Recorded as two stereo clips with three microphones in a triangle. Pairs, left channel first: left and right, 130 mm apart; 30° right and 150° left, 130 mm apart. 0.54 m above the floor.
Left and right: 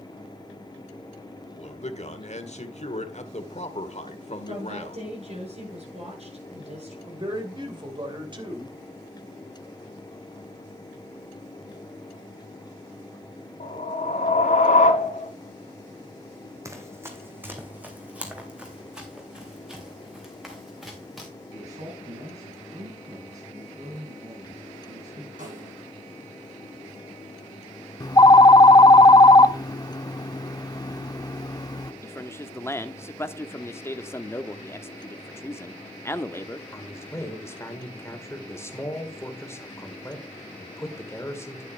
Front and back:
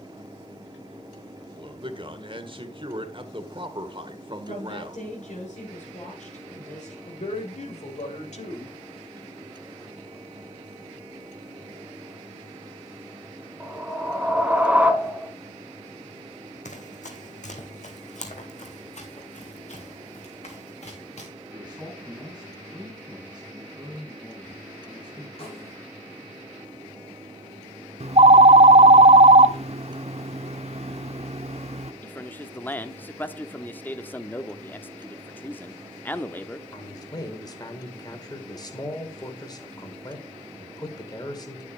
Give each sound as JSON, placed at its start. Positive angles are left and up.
{"t": 1.6, "sound": "a man speaking", "azimuth_deg": 110, "distance_m": 1.5}
{"t": 4.5, "sound": "a woman speaking", "azimuth_deg": -55, "distance_m": 6.5}
{"t": 7.1, "sound": "a man speaking", "azimuth_deg": -40, "distance_m": 2.5}
{"t": 13.6, "sound": "a whoosh", "azimuth_deg": 70, "distance_m": 1.1}
{"t": 16.6, "sound": "running footsteps", "azimuth_deg": -25, "distance_m": 1.6}
{"t": 21.5, "sound": "a man speaking", "azimuth_deg": -125, "distance_m": 4.0}
{"t": 25.4, "sound": "a snare drum", "azimuth_deg": -70, "distance_m": 7.5}
{"t": 28.0, "sound": "a phone ringing", "azimuth_deg": 140, "distance_m": 0.5}
{"t": 32.0, "sound": "a man speaking", "azimuth_deg": 35, "distance_m": 0.8}
{"t": 36.7, "sound": "a man speaking", "azimuth_deg": 20, "distance_m": 2.0}